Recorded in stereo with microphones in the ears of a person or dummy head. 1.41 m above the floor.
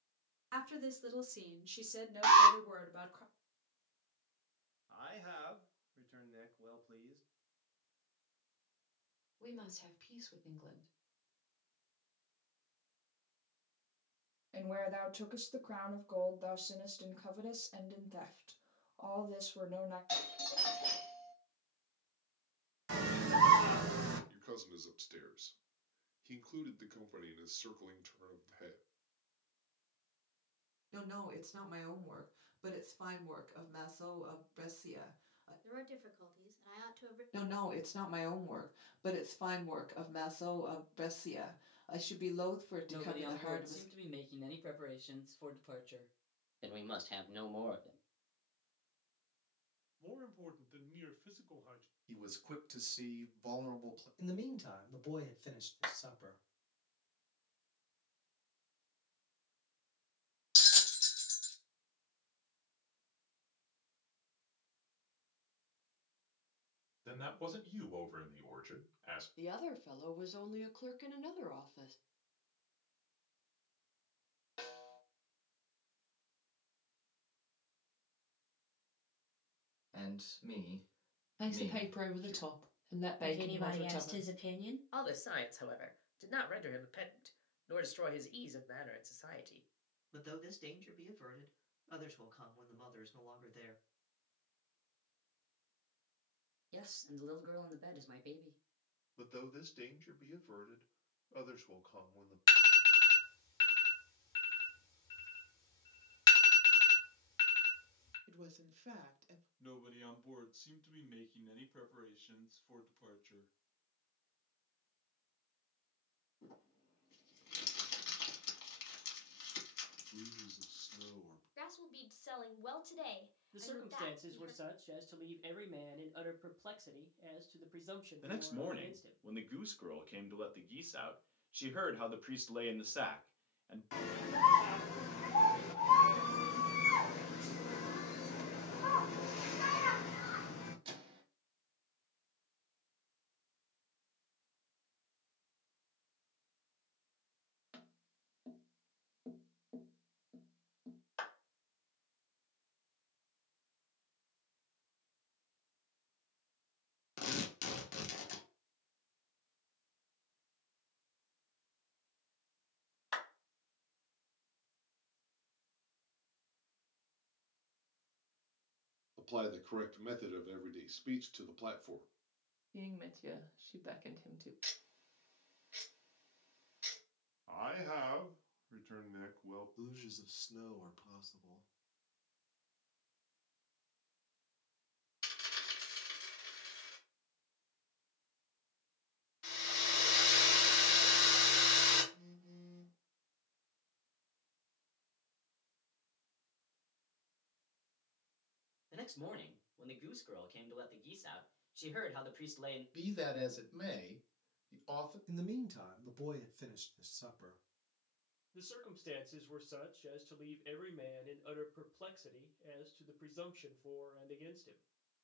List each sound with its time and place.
0.5 s a woman speaking: 70° right (ahead or behind), 0.9 m; by 3.2 s 5° left (ahead or behind), 1.4 m
2.2 s an alarm: 65° right (ahead or behind), 0.9 m
4.9 s a man speaking: 60° right (ahead or behind), 0.7 m
9.4 s a woman speaking: 15° left (ahead or behind), 1.5 m
14.5 s a woman speaking: 10° right (ahead or behind), 0.6 m
20.1 s a doorbell: 5° left (ahead or behind), 0.9 m
22.9 s a scream: 60° right (ahead or behind), 1.0 m
24.3 s a man speaking: 50° right (ahead or behind), 0.7 m
30.9 s a woman speaking: 75° right (ahead or behind), 0.9 m
35.6 s a woman speaking: 50° right (ahead or behind), 0.8 m
37.3 s a woman speaking: 45° left (ahead or behind), 0.7 m
42.9 s a man speaking: centre (ahead or behind), 0.6 m
46.6 s a man speaking: 5° right (ahead or behind), 0.7 m
50.0 s a man speaking: 5° right (ahead or behind), 0.8 m
52.1 s a man speaking: 50° right (ahead or behind), 1.0 m
54.2 s a man speaking: 30° left (ahead or behind), 1.4 m
55.8 s a clap: 5° left (ahead or behind), 1.4 m
60.5 s a bell: 50° left (ahead or behind), 1.5 m
67.0 s a man speaking: 10° right (ahead or behind), 1.0 m
69.4 s a woman speaking: 40° left (ahead or behind), 0.7 m
74.6 s a snare drum: 35° left (ahead or behind), 1.1 m
79.9 s a man speaking: 30° left (ahead or behind), 1.4 m
81.4 s a woman speaking: 15° left (ahead or behind), 0.7 m
83.2 s a woman speaking: 30° left (ahead or behind), 0.8 m
84.9 s a woman speaking: 60° left (ahead or behind), 0.6 m
90.1 s a man speaking: 5° left (ahead or behind), 1.6 m
96.7 s a man speaking: 85° right, 0.7 m
99.2 s a man speaking: 20° left (ahead or behind), 1.2 m
102.5 s an alarm: 15° left (ahead or behind), 0.6 m
108.3 s a woman speaking: 35° right (ahead or behind), 0.6 m
109.6 s a man speaking: 10° left (ahead or behind), 1.7 m
116.4 s crumpling: 65° left (ahead or behind), 1.2 m
120.1 s a man speaking: 50° left (ahead or behind), 1.0 m
121.6 s a woman speaking: 70° left (ahead or behind), 0.8 m
123.5 s a man speaking: 25° right (ahead or behind), 0.5 m
128.2 s a man speaking: 5° right (ahead or behind), 0.6 m
133.9 s a scream: 35° left (ahead or behind), 0.5 m
140.8 s a microwave: 25° right (ahead or behind), 0.6 m
147.7 s tapping: centre (ahead or behind), 0.6 m
151.2 s a clap: 15° left (ahead or behind), 1.6 m
157.2 s tearing paper: 45° left (ahead or behind), 0.7 m
163.1 s a clap: 10° left (ahead or behind), 1.7 m
169.2 s a man speaking: 30° right (ahead or behind), 0.7 m
172.7 s a woman speaking: 5° right (ahead or behind), 0.7 m
174.6 s ticking: 5° right (ahead or behind), 0.7 m
177.5 s a man speaking: 70° right (ahead or behind), 0.6 m
179.8 s a man speaking: 50° left (ahead or behind), 0.9 m
185.2 s a dropped coin: 20° left (ahead or behind), 1.5 m
189.4 s a hair dryer: 55° left (ahead or behind), 1.6 m
192.1 s a phone buzzing: 45° right (ahead or behind), 0.7 m
198.9 s a man speaking: 20° left (ahead or behind), 1.4 m
202.9 s a man speaking: centre (ahead or behind), 1.2 m
205.3 s a man speaking: 70° right (ahead or behind), 1.1 m
208.5 s a man speaking: centre (ahead or behind), 0.6 m